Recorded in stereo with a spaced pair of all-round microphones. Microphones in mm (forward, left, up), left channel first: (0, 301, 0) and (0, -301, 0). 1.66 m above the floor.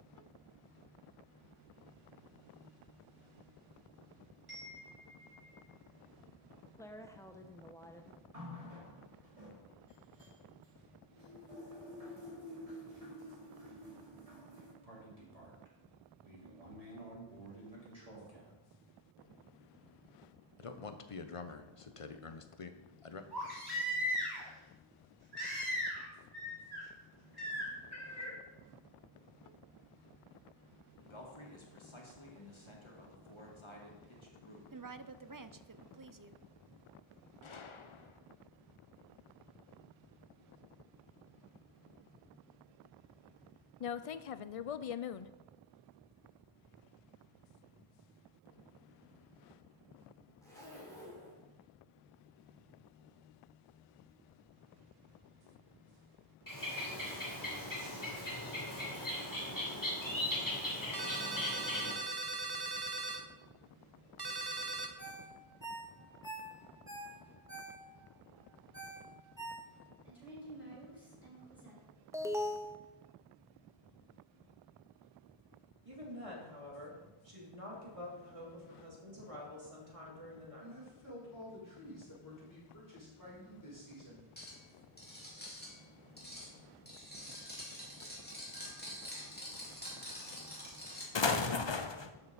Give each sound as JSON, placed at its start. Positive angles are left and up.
{"t": 4.5, "sound": "a chime", "side_deg": -40, "distance_m": 3.5}
{"t": 6.8, "sound": "a woman speaking", "side_deg": 5, "distance_m": 0.7}
{"t": 8.3, "sound": "a running tap", "side_deg": -75, "distance_m": 2.5}
{"t": 14.8, "sound": "a man speaking", "side_deg": -85, "distance_m": 4.0}
{"t": 20.6, "sound": "a man speaking", "side_deg": 60, "distance_m": 0.9}
{"t": 23.3, "sound": "a baby crying", "side_deg": -40, "distance_m": 2.5}
{"t": 27.9, "sound": "a cat meowing", "side_deg": 25, "distance_m": 1.3}
{"t": 31.0, "sound": "a man speaking", "side_deg": 50, "distance_m": 2.0}
{"t": 34.7, "sound": "a woman speaking", "side_deg": -35, "distance_m": 0.6}
{"t": 37.4, "sound": "a gunshot", "side_deg": 55, "distance_m": 0.8}
{"t": 43.8, "sound": "a woman speaking", "side_deg": 65, "distance_m": 0.5}
{"t": 50.4, "sound": "a zipper", "side_deg": 5, "distance_m": 3.5}
{"t": 56.5, "sound": "a bird", "side_deg": 30, "distance_m": 3.0}
{"t": 60.9, "sound": "a ringtone", "side_deg": -40, "distance_m": 0.9}
{"t": 65.0, "sound": "a ringtone", "side_deg": -5, "distance_m": 3.0}
{"t": 70.0, "sound": "a woman speaking", "side_deg": 10, "distance_m": 6.0}
{"t": 72.1, "sound": "an alarm", "side_deg": -5, "distance_m": 0.6}
{"t": 75.8, "sound": "a woman speaking", "side_deg": -65, "distance_m": 3.0}
{"t": 80.6, "sound": "a man speaking", "side_deg": 30, "distance_m": 5.0}
{"t": 84.4, "sound": "a clink", "side_deg": 15, "distance_m": 2.5}
{"t": 91.2, "sound": "an explosion", "side_deg": 45, "distance_m": 0.7}